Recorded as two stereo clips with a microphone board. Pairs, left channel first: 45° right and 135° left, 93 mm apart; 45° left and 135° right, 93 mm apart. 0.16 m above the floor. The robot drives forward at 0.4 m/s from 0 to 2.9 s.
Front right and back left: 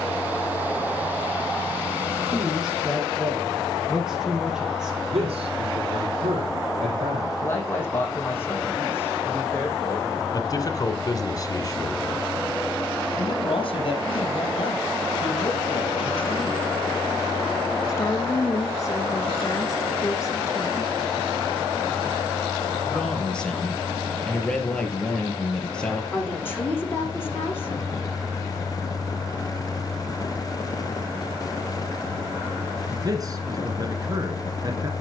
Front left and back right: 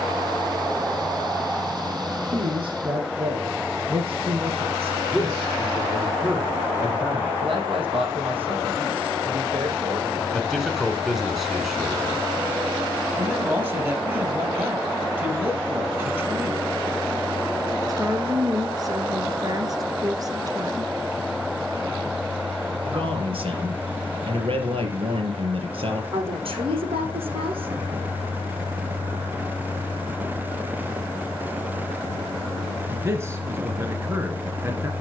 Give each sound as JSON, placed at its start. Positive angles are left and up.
{"t": 2.3, "sound": "a man speaking", "azimuth_deg": -140, "distance_m": 3.0}
{"t": 5.1, "sound": "a man speaking", "azimuth_deg": 140, "distance_m": 6.0}
{"t": 7.4, "sound": "a man speaking", "azimuth_deg": -110, "distance_m": 6.0}
{"t": 10.3, "sound": "a man speaking", "azimuth_deg": -45, "distance_m": 1.9}
{"t": 13.2, "sound": "a man speaking", "azimuth_deg": -70, "distance_m": 3.5}
{"t": 17.9, "sound": "a woman speaking", "azimuth_deg": -95, "distance_m": 1.8}
{"t": 22.9, "sound": "a man speaking", "azimuth_deg": -125, "distance_m": 4.0}
{"t": 26.1, "sound": "a woman speaking", "azimuth_deg": -110, "distance_m": 8.0}
{"t": 33.0, "sound": "a man speaking", "azimuth_deg": 170, "distance_m": 1.9}